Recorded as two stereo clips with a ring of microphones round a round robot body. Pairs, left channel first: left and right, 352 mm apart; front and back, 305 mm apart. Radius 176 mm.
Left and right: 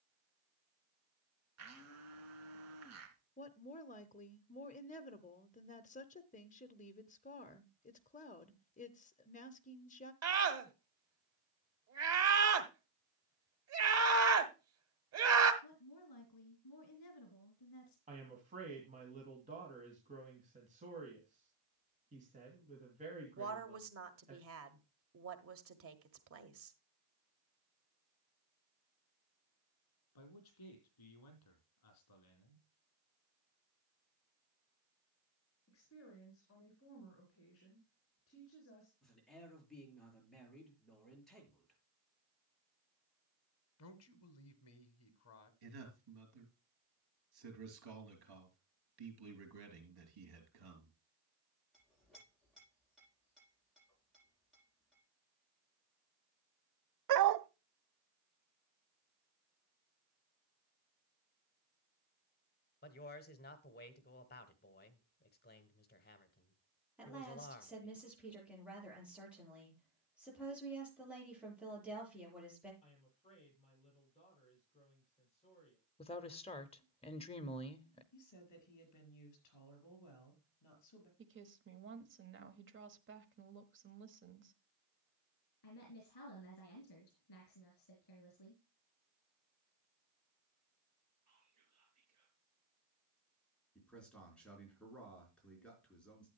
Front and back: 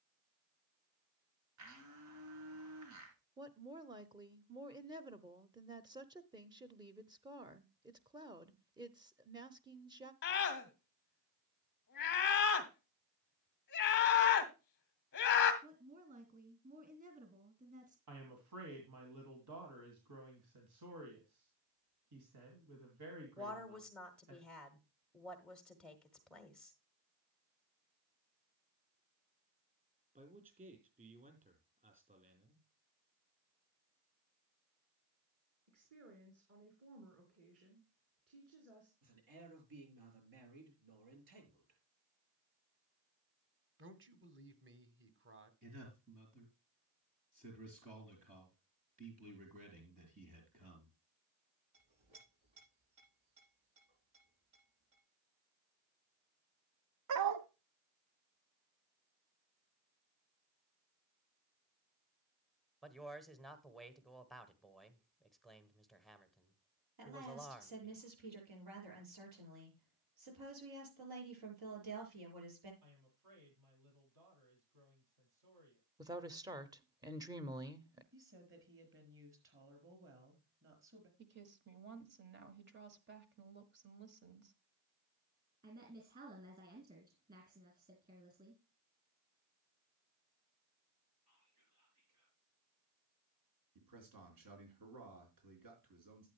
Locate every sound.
1.6 s a blender: 135° right, 3 m
3.4 s a woman speaking: 125° left, 0.9 m
10.2 s a scream: 55° right, 1.8 m
15.6 s a woman speaking: 115° left, 3 m
18.1 s a woman speaking: 160° right, 2.5 m
23.4 s a woman speaking: 85° right, 1.4 m
30.1 s a man speaking: 115° left, 4.5 m
35.7 s a woman speaking: 145° left, 4 m
39.0 s a man speaking: straight behind, 6 m
43.8 s a man speaking: 135° left, 1.8 m
45.6 s a man speaking: 110° right, 4.5 m
51.7 s a clink: straight behind, 8.5 m
57.1 s a dog barking: 130° right, 0.5 m
62.8 s a man speaking: 90° left, 1.1 m
67.0 s a woman speaking: 175° right, 7 m
72.8 s a woman speaking: 165° left, 9.5 m
76.0 s a woman speaking: 130° left, 0.9 m
78.1 s a woman speaking: 130° left, 5.5 m
81.2 s a woman speaking: 135° right, 1.4 m
85.6 s a woman speaking: 120° left, 3.5 m
91.3 s whispering: 135° right, 5 m
93.8 s a man speaking: 175° left, 4.5 m